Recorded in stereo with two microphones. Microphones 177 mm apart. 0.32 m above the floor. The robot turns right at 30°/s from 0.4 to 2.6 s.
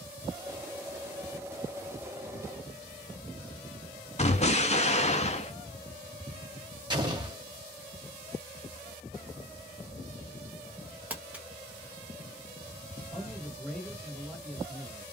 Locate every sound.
4.2 s an explosion: 40° left (ahead or behind), 0.7 m
6.9 s an explosion: 25° right (ahead or behind), 1.7 m
11.1 s crumpling: 10° right (ahead or behind), 1.4 m
13.1 s a man speaking: centre (ahead or behind), 1.8 m